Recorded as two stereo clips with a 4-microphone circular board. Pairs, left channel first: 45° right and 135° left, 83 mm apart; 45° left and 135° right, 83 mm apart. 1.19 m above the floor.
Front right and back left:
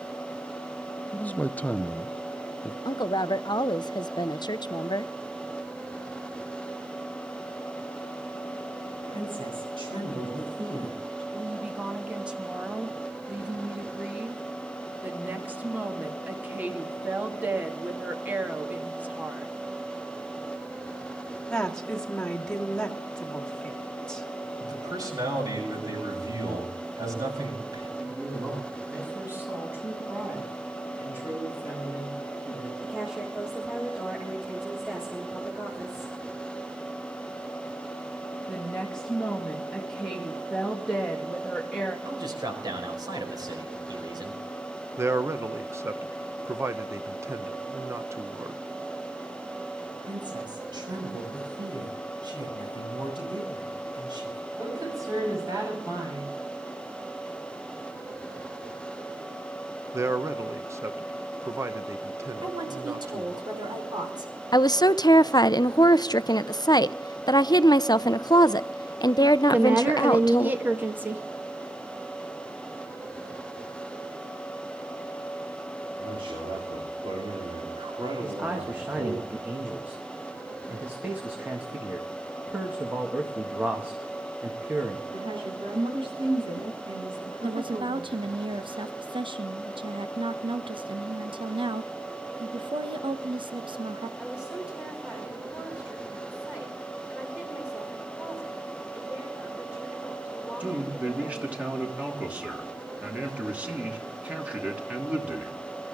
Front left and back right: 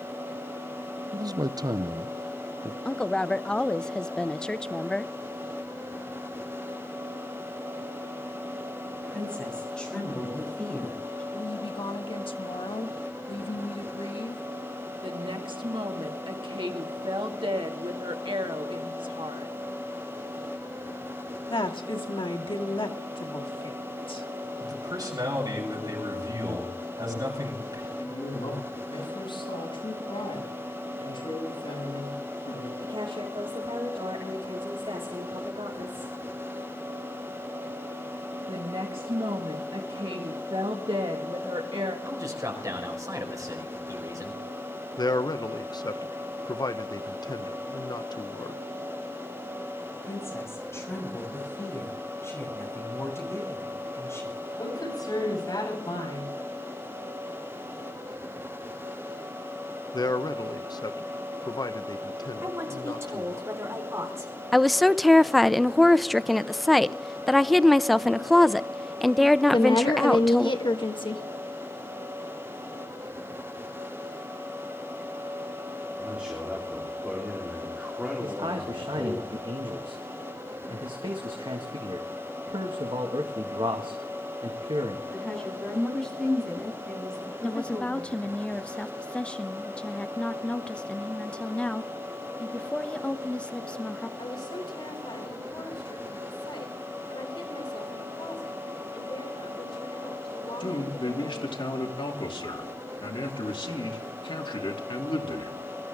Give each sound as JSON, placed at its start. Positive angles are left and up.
{"t": 1.1, "sound": "a man speaking", "azimuth_deg": -110, "distance_m": 0.6}
{"t": 2.9, "sound": "a woman speaking", "azimuth_deg": -35, "distance_m": 0.6}
{"t": 8.9, "sound": "a woman speaking", "azimuth_deg": 125, "distance_m": 8.5}
{"t": 11.3, "sound": "a woman speaking", "azimuth_deg": 60, "distance_m": 1.4}
{"t": 15.0, "sound": "a woman speaking", "azimuth_deg": -155, "distance_m": 2.0}
{"t": 21.5, "sound": "a woman speaking", "azimuth_deg": 35, "distance_m": 2.0}
{"t": 24.6, "sound": "a man speaking", "azimuth_deg": 175, "distance_m": 7.5}
{"t": 28.0, "sound": "a man speaking", "azimuth_deg": 65, "distance_m": 7.5}
{"t": 32.8, "sound": "a woman speaking", "azimuth_deg": -145, "distance_m": 3.5}
{"t": 38.5, "sound": "a woman speaking", "azimuth_deg": -125, "distance_m": 2.0}
{"t": 42.0, "sound": "a man speaking", "azimuth_deg": 175, "distance_m": 5.0}
{"t": 45.0, "sound": "a man speaking", "azimuth_deg": 80, "distance_m": 0.9}
{"t": 49.9, "sound": "a woman speaking", "azimuth_deg": 105, "distance_m": 6.0}
{"t": 54.6, "sound": "a woman speaking", "azimuth_deg": 90, "distance_m": 9.5}
{"t": 59.9, "sound": "a man speaking", "azimuth_deg": 80, "distance_m": 1.0}
{"t": 62.4, "sound": "a woman speaking", "azimuth_deg": 170, "distance_m": 4.0}
{"t": 64.5, "sound": "a woman speaking", "azimuth_deg": -45, "distance_m": 0.6}
{"t": 69.5, "sound": "a woman speaking", "azimuth_deg": 70, "distance_m": 1.5}
{"t": 76.0, "sound": "a man speaking", "azimuth_deg": 145, "distance_m": 4.0}
{"t": 78.2, "sound": "a man speaking", "azimuth_deg": -155, "distance_m": 1.9}
{"t": 85.1, "sound": "a woman speaking", "azimuth_deg": 130, "distance_m": 8.5}
{"t": 87.4, "sound": "a woman speaking", "azimuth_deg": 120, "distance_m": 0.9}
{"t": 94.2, "sound": "a woman speaking", "azimuth_deg": 60, "distance_m": 3.5}
{"t": 100.6, "sound": "a man speaking", "azimuth_deg": 60, "distance_m": 3.0}